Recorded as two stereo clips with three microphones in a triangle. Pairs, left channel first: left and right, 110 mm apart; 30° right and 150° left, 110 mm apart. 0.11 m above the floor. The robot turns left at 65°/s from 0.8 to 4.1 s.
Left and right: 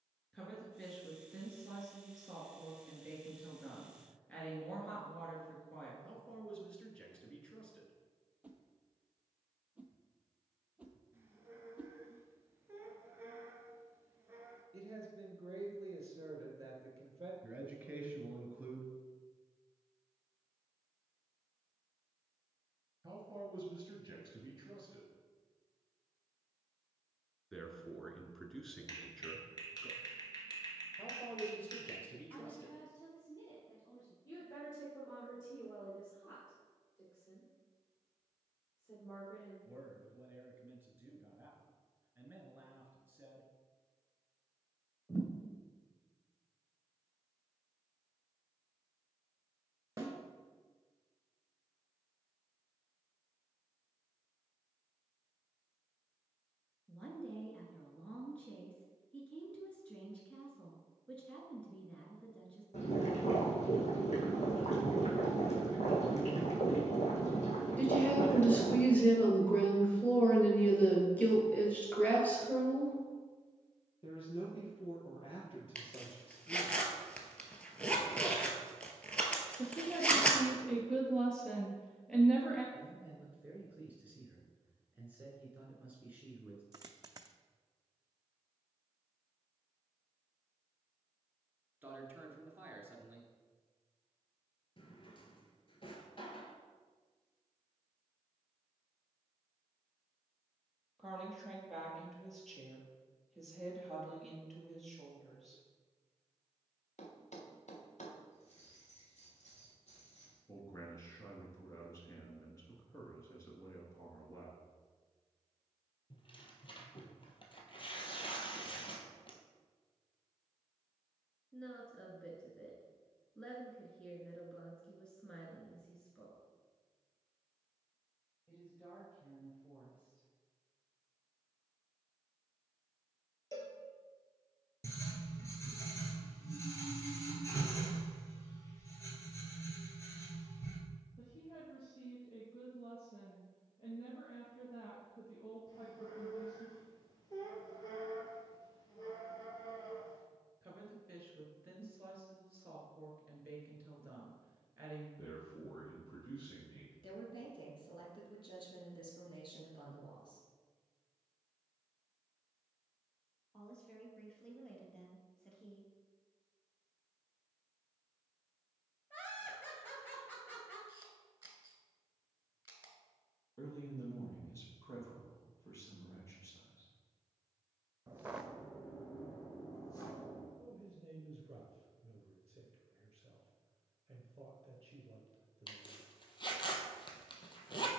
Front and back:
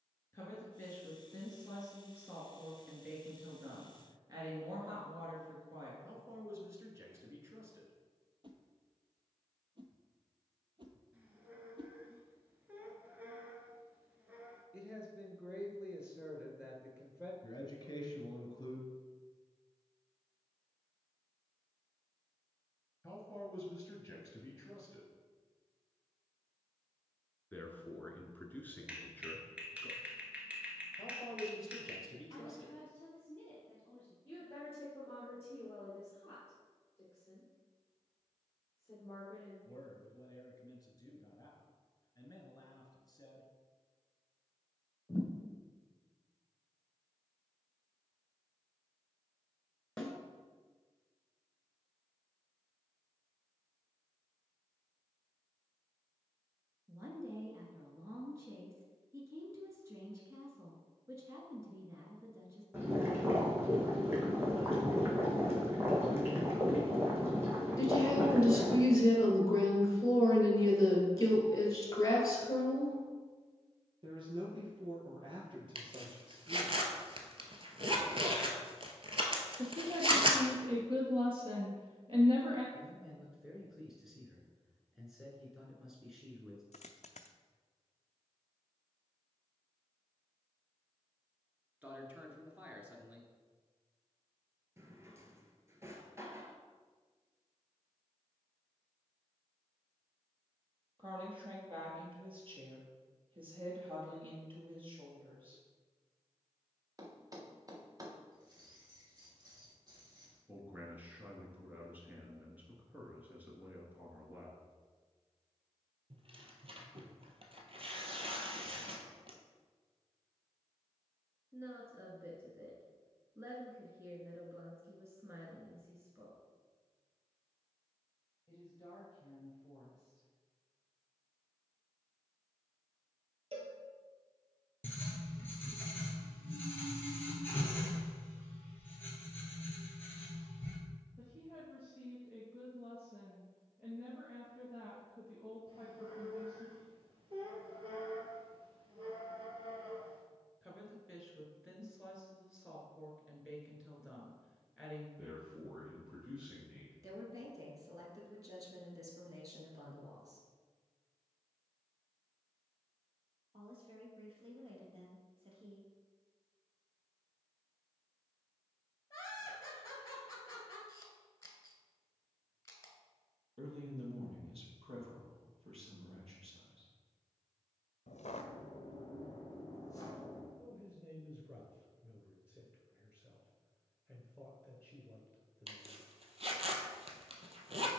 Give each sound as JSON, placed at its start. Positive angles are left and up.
{"t": 0.3, "sound": "a woman speaking", "azimuth_deg": 10, "distance_m": 1.9}
{"t": 6.0, "sound": "a man speaking", "azimuth_deg": 155, "distance_m": 1.4}
{"t": 8.4, "sound": "a whoosh", "azimuth_deg": -165, "distance_m": 0.8}
{"t": 11.1, "sound": "a squeak", "azimuth_deg": -145, "distance_m": 1.0}
{"t": 14.7, "sound": "a man speaking", "azimuth_deg": -135, "distance_m": 1.4}
{"t": 17.4, "sound": "a man speaking", "azimuth_deg": -25, "distance_m": 1.3}
{"t": 23.0, "sound": "a man speaking", "azimuth_deg": -90, "distance_m": 1.5}
{"t": 27.5, "sound": "a man speaking", "azimuth_deg": 5, "distance_m": 1.1}
{"t": 28.9, "sound": "a clap", "azimuth_deg": 80, "distance_m": 1.1}
{"t": 31.0, "sound": "a man speaking", "azimuth_deg": 15, "distance_m": 2.0}
{"t": 32.3, "sound": "a woman speaking", "azimuth_deg": 45, "distance_m": 2.0}
{"t": 34.2, "sound": "a woman speaking", "azimuth_deg": 35, "distance_m": 2.5}
{"t": 39.6, "sound": "a man speaking", "azimuth_deg": -30, "distance_m": 1.4}
{"t": 45.1, "sound": "a thud", "azimuth_deg": 25, "distance_m": 3.0}
{"t": 50.0, "sound": "a snare drum", "azimuth_deg": -105, "distance_m": 1.4}
{"t": 56.9, "sound": "a woman speaking", "azimuth_deg": 155, "distance_m": 1.3}
{"t": 62.7, "sound": "boiling", "azimuth_deg": 80, "distance_m": 2.0}
{"t": 67.8, "sound": "a woman speaking", "azimuth_deg": 20, "distance_m": 2.0}
{"t": 74.0, "sound": "a man speaking", "azimuth_deg": 115, "distance_m": 2.5}
{"t": 75.8, "sound": "a zipper", "azimuth_deg": 165, "distance_m": 0.9}
{"t": 79.6, "sound": "a woman speaking", "azimuth_deg": 170, "distance_m": 1.8}
{"t": 82.7, "sound": "a man speaking", "azimuth_deg": -130, "distance_m": 1.5}
{"t": 86.7, "sound": "a dropped coin", "azimuth_deg": -30, "distance_m": 0.5}
{"t": 91.8, "sound": "a man speaking", "azimuth_deg": -145, "distance_m": 1.2}
{"t": 94.8, "sound": "a drawer", "azimuth_deg": 95, "distance_m": 0.8}
{"t": 101.0, "sound": "a woman speaking", "azimuth_deg": 180, "distance_m": 2.5}
{"t": 107.0, "sound": "a thud", "azimuth_deg": 90, "distance_m": 1.3}
{"t": 108.3, "sound": "keys jangling", "azimuth_deg": 100, "distance_m": 3.0}
{"t": 110.5, "sound": "a man speaking", "azimuth_deg": 95, "distance_m": 1.7}
{"t": 116.1, "sound": "tearing paper", "azimuth_deg": 125, "distance_m": 0.9}
{"t": 121.5, "sound": "a woman speaking", "azimuth_deg": 155, "distance_m": 1.3}
{"t": 128.5, "sound": "a woman speaking", "azimuth_deg": 20, "distance_m": 2.5}
{"t": 133.5, "sound": "a cowbell", "azimuth_deg": 145, "distance_m": 1.3}
{"t": 134.8, "sound": "writing", "azimuth_deg": 35, "distance_m": 2.0}
{"t": 141.2, "sound": "a woman speaking", "azimuth_deg": 80, "distance_m": 2.0}
{"t": 145.7, "sound": "a squeak", "azimuth_deg": 135, "distance_m": 1.7}
{"t": 150.6, "sound": "a woman speaking", "azimuth_deg": -130, "distance_m": 1.7}
{"t": 155.2, "sound": "a man speaking", "azimuth_deg": 80, "distance_m": 2.0}
{"t": 157.0, "sound": "a woman speaking", "azimuth_deg": 110, "distance_m": 2.0}
{"t": 163.5, "sound": "a woman speaking", "azimuth_deg": 170, "distance_m": 1.9}
{"t": 169.1, "sound": "laughter", "azimuth_deg": 20, "distance_m": 2.5}
{"t": 170.9, "sound": "a camera shutter", "azimuth_deg": -50, "distance_m": 1.3}
{"t": 173.6, "sound": "a man speaking", "azimuth_deg": 150, "distance_m": 2.5}
{"t": 178.1, "sound": "footsteps", "azimuth_deg": -25, "distance_m": 0.9}
{"t": 180.6, "sound": "a man speaking", "azimuth_deg": -135, "distance_m": 1.6}
{"t": 185.7, "sound": "a zipper", "azimuth_deg": 130, "distance_m": 1.0}